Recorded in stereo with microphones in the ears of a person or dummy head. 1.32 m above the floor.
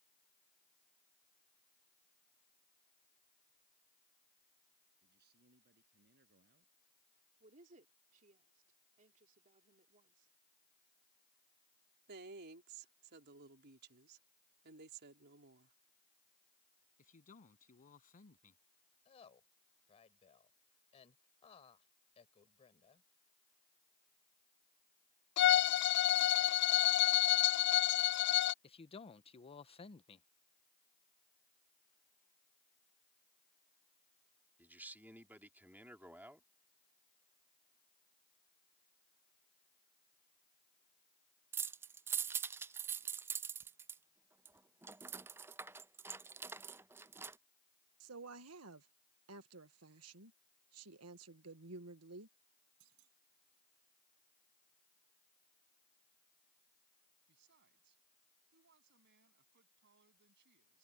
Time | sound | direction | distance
5.0 | a man speaking | 55° right (ahead or behind) | ?
7.4 | a woman speaking | 40° right (ahead or behind) | ?
12.1 | a woman speaking | 55° right (ahead or behind) | ?
17.0 | a man speaking | 45° left (ahead or behind) | ?
19.1 | a woman speaking | 35° left (ahead or behind) | ?
25.4 | a violin | 60° left (ahead or behind) | ?
28.6 | a man speaking | 30° left (ahead or behind) | ?
34.6 | a man speaking | 10° right (ahead or behind) | ?
41.5 | keys jangling | 15° right (ahead or behind) | ?
48.0 | a woman speaking | 75° right (ahead or behind) | ?
52.8 | a clunk | 75° right (ahead or behind) | ?
57.3 | a woman speaking | 55° right (ahead or behind) | ?